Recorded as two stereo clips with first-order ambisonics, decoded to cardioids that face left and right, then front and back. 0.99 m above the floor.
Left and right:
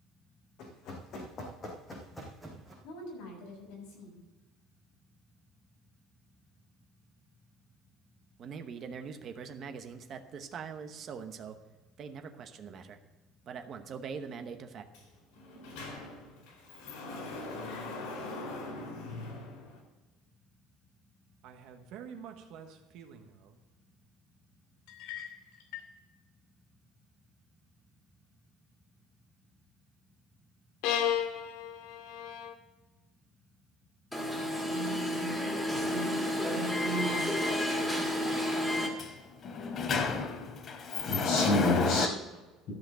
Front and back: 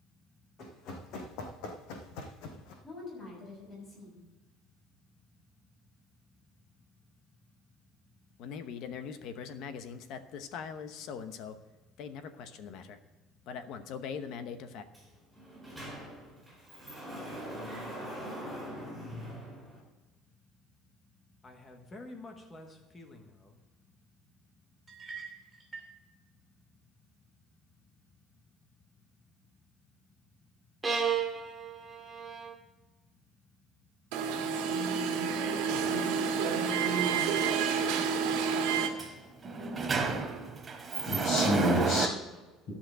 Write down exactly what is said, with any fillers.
No one denied that it had been seen. When they read in their newspapers and magazines that the style is so-and-so, they never question the matter, but at once obey the mandate of fact. I have very much less feeling of.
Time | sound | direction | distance
0.6 | running footsteps | 50° left | 3.5 m
2.8 | a woman speaking | 65° left | 7 m
8.4 | a man speaking | 35° right | 0.9 m
14.9 | a sliding door | 90° left | 4 m
21.4 | a man speaking | 70° right | 1.3 m
24.9 | a clink | 100° left | 2.5 m
30.8 | a violin | 100° left | 1.2 m
34.1 | an alarm | 175° left | 1.7 m
39.0 | a sliding door | 120° left | 0.9 m
41.1 | a man speaking | 45° left | 5.5 m